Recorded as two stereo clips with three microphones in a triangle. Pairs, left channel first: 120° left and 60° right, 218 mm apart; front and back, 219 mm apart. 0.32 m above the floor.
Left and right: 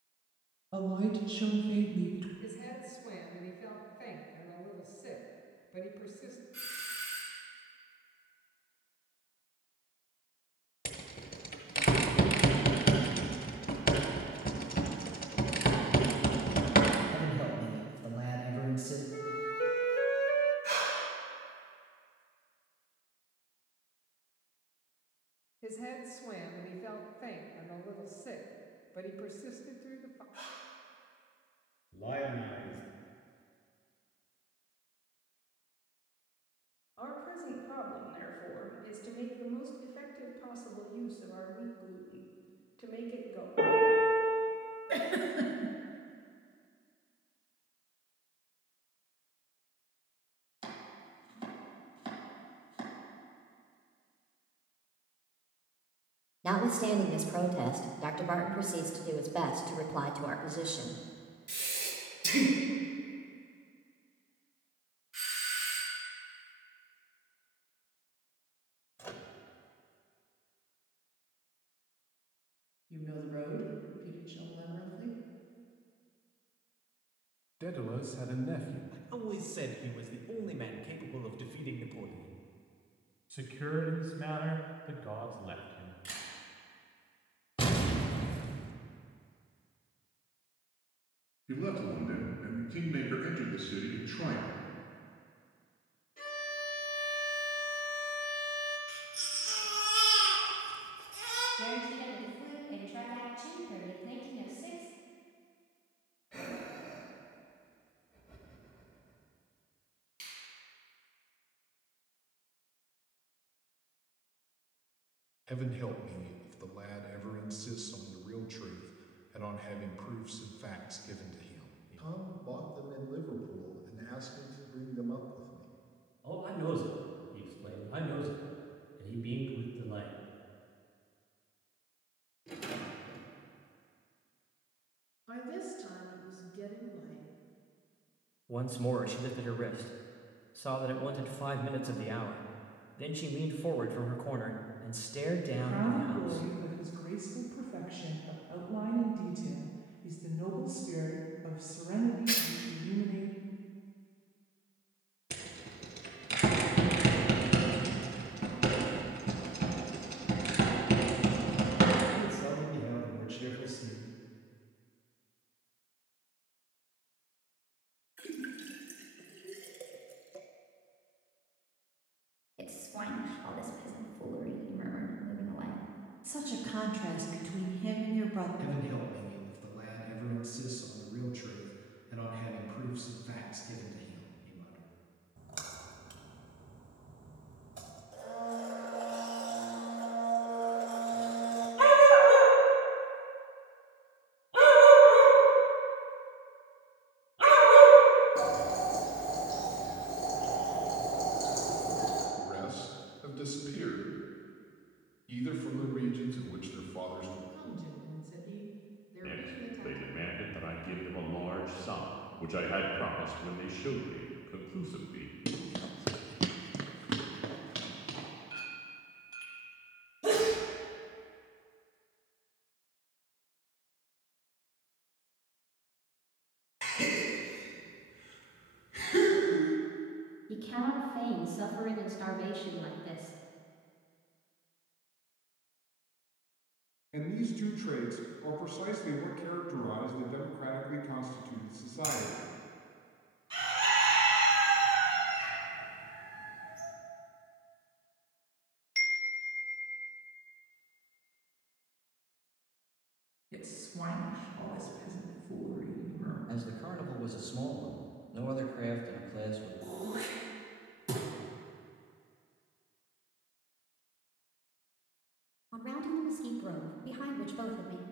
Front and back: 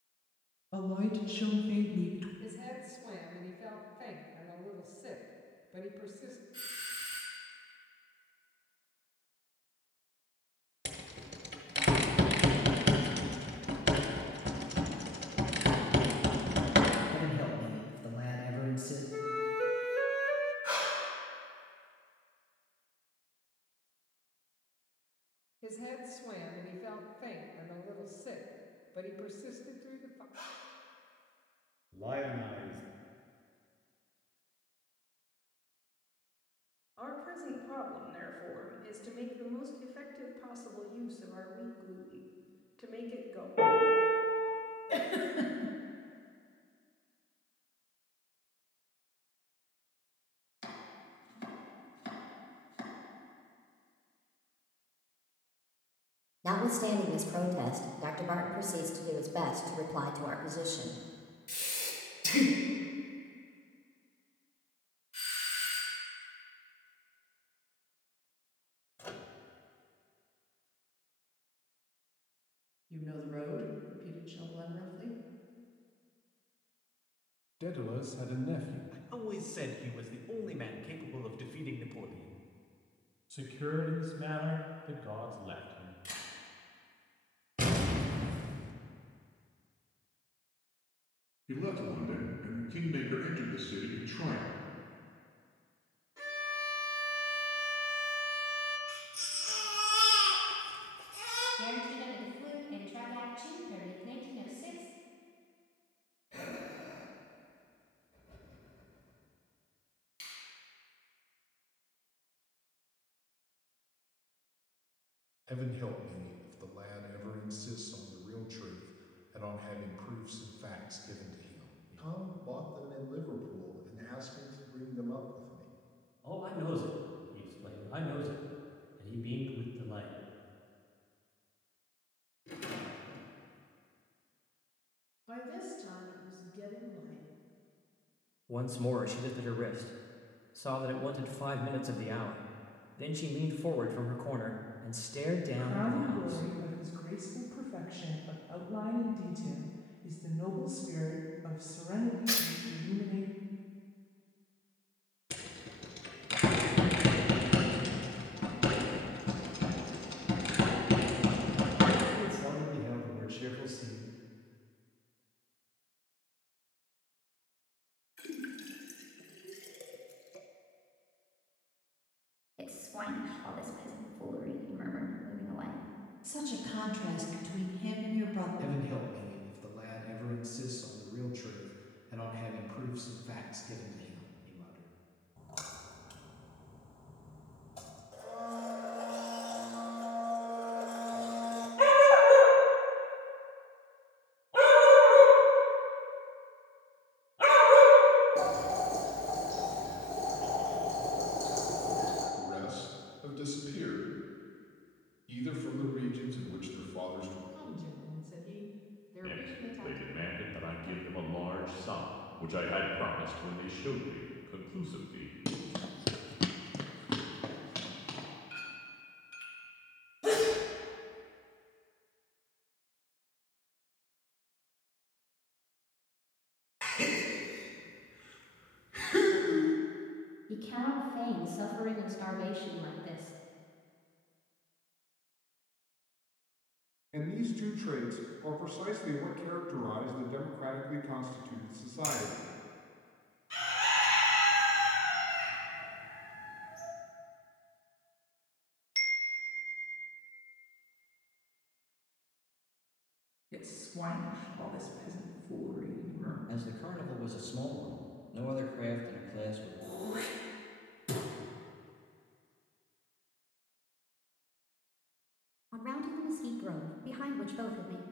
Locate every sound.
0.7 s a woman speaking: 5° right, 1.2 m
2.4 s a woman speaking: 130° left, 1.6 m
6.5 s a doorbell: 135° right, 1.9 m
10.8 s a rattle: 160° left, 0.8 m
17.1 s a man speaking: 15° right, 1.0 m
19.1 s a flute: 90° left, 0.8 m
20.6 s breathing: 100° right, 3 m
25.6 s a woman speaking: 50° left, 1.2 m
30.3 s breathing: 40° left, 1.9 m
31.9 s a man speaking: 120° left, 1.6 m
37.0 s a woman speaking: 85° left, 1.5 m
43.6 s a piano: 40° right, 3 m
44.9 s a giggle: 55° right, 1.0 m
50.6 s chopping: straight ahead, 1.7 m
56.4 s a woman speaking: 135° right, 0.9 m
61.5 s breathing: 40° right, 1.7 m
65.1 s a doorbell: 30° left, 1.6 m
69.0 s a microwave: 60° left, 0.7 m
72.9 s a woman speaking: 90° right, 2.5 m
77.6 s a man speaking: 10° left, 1.0 m
78.9 s a man speaking: 80° right, 0.9 m
83.3 s a man speaking: 140° right, 1.4 m
86.0 s a camera shutter: 50° right, 3.5 m
87.6 s an explosion: 170° left, 0.7 m
91.5 s a man speaking: 60° right, 2.5 m
96.2 s a violin: 115° left, 1.3 m
98.9 s a baby crying: 75° right, 2 m
101.6 s a woman speaking: 50° left, 1.7 m
106.3 s breathing: 35° left, 1.5 m
110.2 s a finger snap: 15° right, 1.9 m
115.5 s a man speaking: 145° right, 1.0 m
122.0 s a man speaking: 100° right, 1.6 m
126.2 s a man speaking: 70° right, 2 m
132.5 s a rattle: 30° left, 1.8 m
135.3 s a woman speaking: 45° right, 3 m
138.5 s a man speaking: 55° left, 0.9 m
145.5 s a woman speaking: 65° right, 1.1 m
152.3 s tearing paper: 110° left, 0.7 m
155.3 s a rattle: 25° right, 1.2 m
162.1 s a man speaking: 135° left, 1.6 m
168.2 s a splash: 20° left, 0.8 m
172.6 s a woman speaking: 95° right, 1.7 m
176.2 s a woman speaking: 15° left, 1.6 m
178.6 s a man speaking: 70° right, 2 m
185.4 s a splash: 55° right, 1.1 m
188.1 s a blender: 105° right, 2.0 m
191.8 s a dog barking: 75° right, 3 m
198.3 s boiling: 55° right, 2 m
202.3 s a man speaking: 40° left, 1.8 m
207.5 s a woman speaking: 85° right, 2 m
209.2 s a man speaking: 55° left, 1.1 m
215.5 s running footsteps: 75° left, 1.2 m; by 218.3 s 80° right, 2.5 m
218.5 s a clink: 10° left, 1.5 m
220.2 s a sneeze: 90° right, 1.1 m
226.8 s a gasp: 80° left, 1.3 m
230.5 s a woman speaking: 45° right, 2.5 m
237.1 s a man speaking: 145° left, 1.3 m
242.0 s a finger snap: 75° right, 3 m
243.5 s a bird: 5° left, 3.5 m
248.9 s a chime: 135° left, 0.5 m
253.5 s a woman speaking: 25° right, 2.5 m
256.5 s a man speaking: 15° right, 1.5 m
259.8 s throat clearing: 10° left, 1.6 m
265.7 s a woman speaking: 115° left, 0.9 m